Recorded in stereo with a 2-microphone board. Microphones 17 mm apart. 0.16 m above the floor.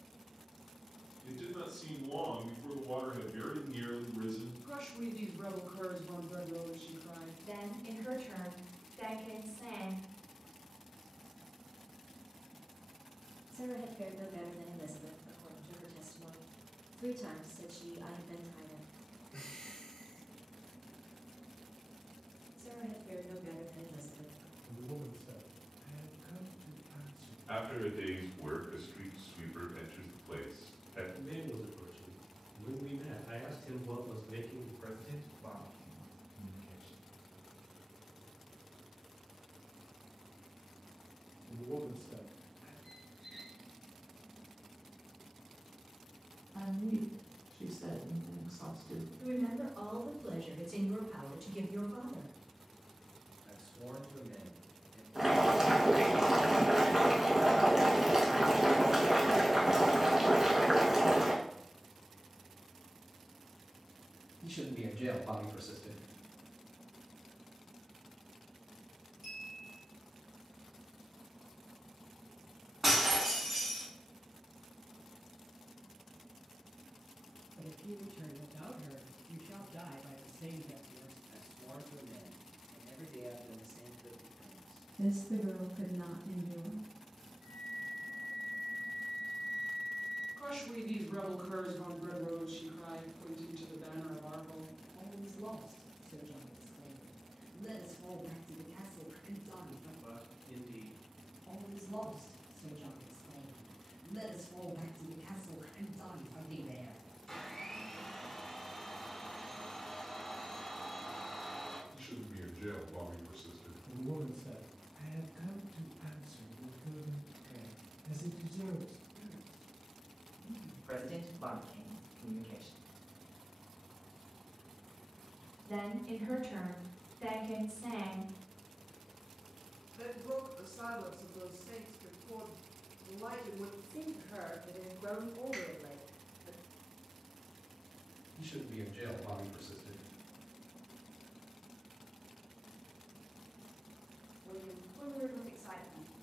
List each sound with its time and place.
1.2 s a man speaking: 5° left (ahead or behind), 1.6 m
4.6 s a woman speaking: 5° right (ahead or behind), 1.1 m
7.4 s a woman speaking: 5° right (ahead or behind), 1.7 m
13.5 s a woman speaking: 15° left (ahead or behind), 1.3 m
19.3 s breathing: 75° left (ahead or behind), 0.7 m
22.6 s a woman speaking: 20° right (ahead or behind), 1.2 m
24.6 s a man speaking: 25° left (ahead or behind), 1.5 m
27.5 s a man speaking: 25° left (ahead or behind), 1.4 m
31.1 s a man speaking: 15° left (ahead or behind), 1.8 m
34.8 s a man speaking: 5° right (ahead or behind), 1.8 m
41.5 s a man speaking: 25° left (ahead or behind), 1.1 m
42.8 s a squeak: centre (ahead or behind), 1.0 m
46.5 s a woman speaking: 5° right (ahead or behind), 1.2 m
49.2 s a woman speaking: centre (ahead or behind), 1.9 m
53.4 s a man speaking: 35° left (ahead or behind), 1.2 m
55.1 s boiling: 20° right (ahead or behind), 0.6 m
64.4 s a man speaking: centre (ahead or behind), 1.1 m
69.2 s a clink: 15° right (ahead or behind), 1.1 m
72.8 s breaking glass: 5° right (ahead or behind), 0.6 m
77.5 s a woman speaking: 45° right (ahead or behind), 1.9 m
81.3 s a man speaking: centre (ahead or behind), 1.5 m
85.0 s a woman speaking: 5° right (ahead or behind), 1.8 m
87.4 s a flute: 30° right (ahead or behind), 1.0 m
90.4 s a woman speaking: 25° left (ahead or behind), 1.2 m
95.0 s a man speaking: 15° right (ahead or behind), 1.2 m
100.0 s a man speaking: 35° right (ahead or behind), 1.4 m
101.5 s a man speaking: 5° left (ahead or behind), 1.2 m
107.3 s a blender: 30° left (ahead or behind), 0.7 m
111.9 s a man speaking: 20° left (ahead or behind), 1.3 m
113.9 s a man speaking: 50° right (ahead or behind), 1.6 m
119.1 s a man speaking: 35° right (ahead or behind), 2.0 m
120.9 s a man speaking: 15° left (ahead or behind), 1.1 m
125.7 s a woman speaking: 20° right (ahead or behind), 1.4 m
130.0 s a woman speaking: 5° right (ahead or behind), 1.5 m
133.8 s a woman speaking: 5° right (ahead or behind), 1.6 m
135.5 s a finger snap: 10° right (ahead or behind), 1.4 m
138.3 s a man speaking: 5° right (ahead or behind), 1.9 m
144.4 s a woman speaking: 10° left (ahead or behind), 1.3 m